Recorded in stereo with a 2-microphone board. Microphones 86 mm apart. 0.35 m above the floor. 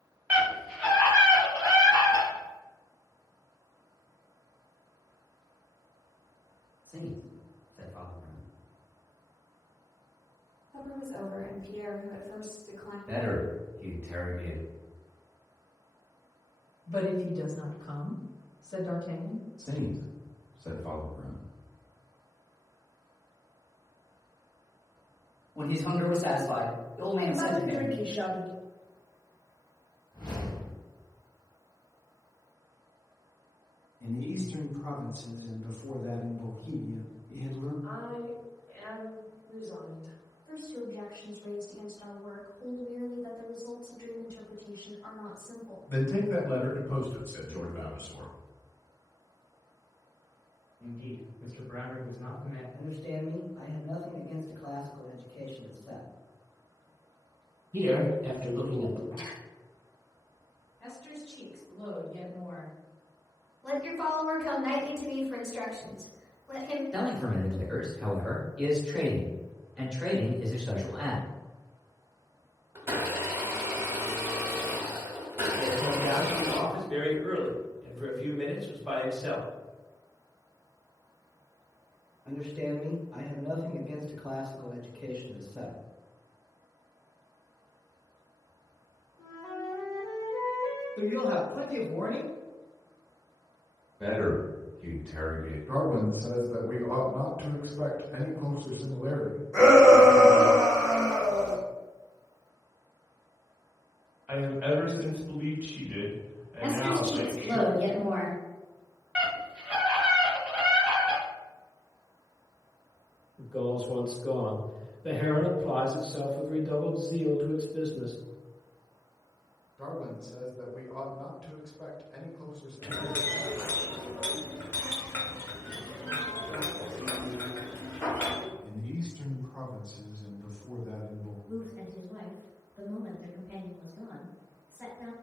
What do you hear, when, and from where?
0.3 s a scream: 20° right (ahead or behind), 0.8 m; by 2.3 s 60° left (ahead or behind), 1.7 m
6.8 s a man speaking: 25° left (ahead or behind), 1.1 m
10.7 s a woman speaking: 45° left (ahead or behind), 1.9 m
13.1 s a man speaking: 15° right (ahead or behind), 1.1 m
16.9 s a woman speaking: 55° left (ahead or behind), 1.5 m
19.6 s a man speaking: 50° left (ahead or behind), 1.2 m
25.6 s a man speaking: 40° left (ahead or behind), 1.9 m
27.3 s a woman speaking: 5° right (ahead or behind), 1.0 m
30.1 s a whoosh: 60° left (ahead or behind), 1.7 m
34.0 s a man speaking: 35° left (ahead or behind), 1.7 m
37.8 s a woman speaking: 30° left (ahead or behind), 1.6 m
40.5 s a woman speaking: 55° left (ahead or behind), 1.9 m
45.9 s a man speaking: 30° left (ahead or behind), 1.5 m
50.8 s a man speaking: 20° left (ahead or behind), 1.0 m
52.7 s a man speaking: 35° left (ahead or behind), 1.4 m
57.7 s a woman speaking: 20° right (ahead or behind), 1.3 m
59.1 s cutlery clinking: 75° left (ahead or behind), 1.9 m
60.8 s a woman speaking: 30° left (ahead or behind), 1.0 m
63.6 s a woman speaking: centre (ahead or behind), 1.3 m
66.9 s a man speaking: 10° right (ahead or behind), 0.8 m
72.8 s a blender: 30° right (ahead or behind), 0.6 m
75.6 s a man speaking: 5° left (ahead or behind), 1.2 m
82.2 s a man speaking: 10° right (ahead or behind), 1.1 m
89.2 s a flute: 45° left (ahead or behind), 0.9 m
91.0 s a woman speaking: 25° left (ahead or behind), 0.9 m
94.0 s a man speaking: 5° left (ahead or behind), 1.0 m
95.7 s a man speaking: 25° right (ahead or behind), 1.0 m
99.5 s a shout: 35° left (ahead or behind), 1.8 m
104.3 s a woman speaking: 15° right (ahead or behind), 1.0 m
106.6 s a woman speaking: 20° right (ahead or behind), 1.0 m
109.2 s a scream: 10° right (ahead or behind), 1.0 m
113.4 s a man speaking: 10° left (ahead or behind), 0.8 m
119.8 s a man speaking: 5° left (ahead or behind), 0.9 m
122.8 s a clink: 25° left (ahead or behind), 0.8 m
128.6 s a man speaking: 55° left (ahead or behind), 1.6 m
131.5 s a woman speaking: 20° right (ahead or behind), 0.9 m